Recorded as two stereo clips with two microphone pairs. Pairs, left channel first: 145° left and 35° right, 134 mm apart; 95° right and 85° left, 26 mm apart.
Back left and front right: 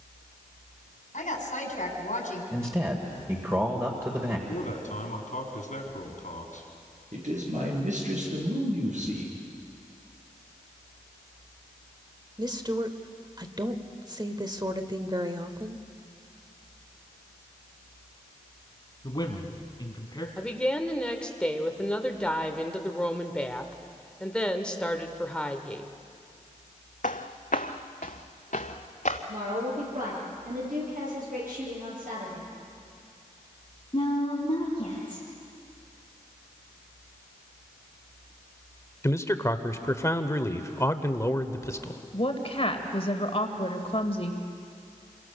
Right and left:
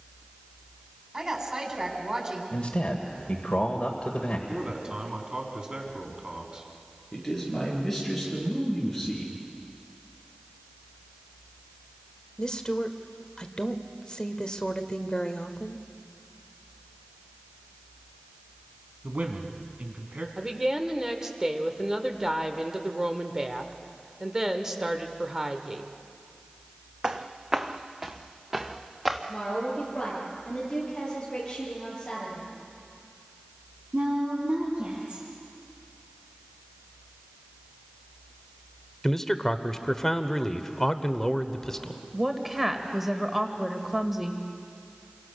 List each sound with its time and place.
1.1 s a woman speaking: 145° left, 4 m
2.5 s a man speaking: 100° right, 1.9 m
4.5 s a man speaking: 135° left, 4 m
7.1 s a man speaking: 15° right, 6.5 m
12.4 s a woman speaking: 70° right, 1.3 m
19.0 s a man speaking: 85° left, 3 m
20.4 s a woman speaking: 70° left, 1.4 m
27.0 s footsteps: 140° left, 1.0 m; by 29.2 s 165° left, 2 m
29.3 s a woman speaking: 35° right, 8.5 m
33.9 s a woman speaking: 95° left, 3 m
39.0 s a man speaking: 165° right, 1.1 m
42.1 s a woman speaking: 160° left, 2 m